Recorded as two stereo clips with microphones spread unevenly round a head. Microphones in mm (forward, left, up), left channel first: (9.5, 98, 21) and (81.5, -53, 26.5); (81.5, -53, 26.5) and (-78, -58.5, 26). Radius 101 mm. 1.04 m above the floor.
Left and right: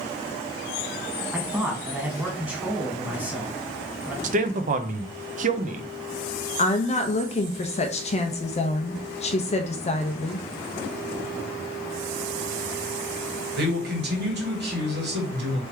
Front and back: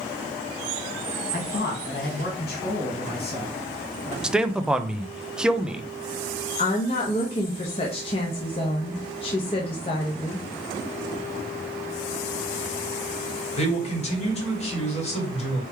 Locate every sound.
1.3 s a man speaking: 15° left, 1.8 m
4.2 s a man speaking: 95° right, 0.5 m
6.6 s a woman speaking: 65° left, 0.7 m
13.6 s a man speaking: 45° right, 2 m